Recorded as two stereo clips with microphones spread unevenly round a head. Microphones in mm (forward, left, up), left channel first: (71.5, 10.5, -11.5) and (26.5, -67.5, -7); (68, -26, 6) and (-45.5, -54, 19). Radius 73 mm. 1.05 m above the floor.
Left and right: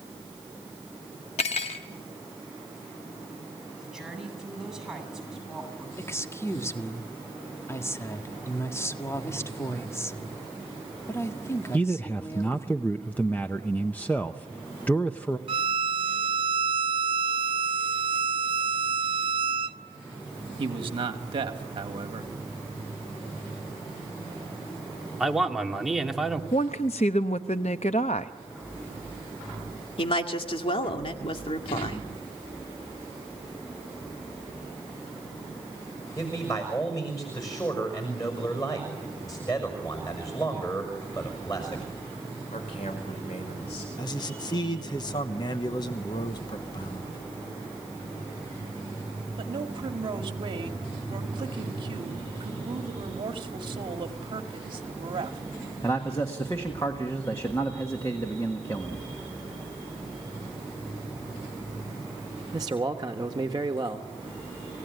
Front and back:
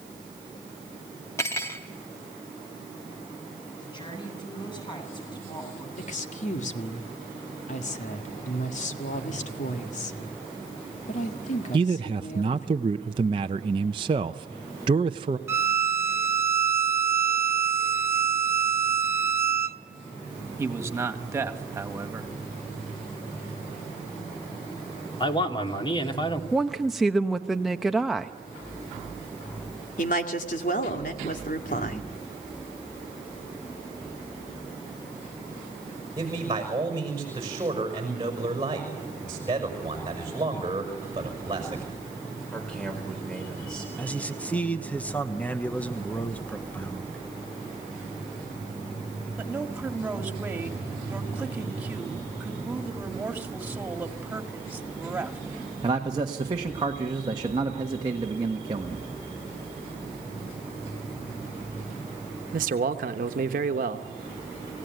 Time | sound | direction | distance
1.4 | cutlery clinking | 90° left | 1.1 m
3.8 | a woman speaking | 35° right | 8.5 m
6.0 | a woman speaking | straight ahead | 1.8 m
11.7 | a man speaking | 135° left | 0.6 m
15.5 | a violin | 95° right | 0.9 m
20.6 | a man speaking | 100° right | 2.0 m
25.2 | a man speaking | 35° right | 2.5 m
26.5 | a woman speaking | 105° left | 0.8 m
30.0 | a woman speaking | 45° left | 2 m
36.2 | a man speaking | 125° left | 5.5 m
42.5 | a man speaking | 100° left | 4 m
44.0 | a man speaking | 85° left | 1.1 m
49.4 | a woman speaking | 90° right | 2 m
55.8 | a man speaking | 130° left | 1.3 m
62.5 | a man speaking | 175° left | 1.3 m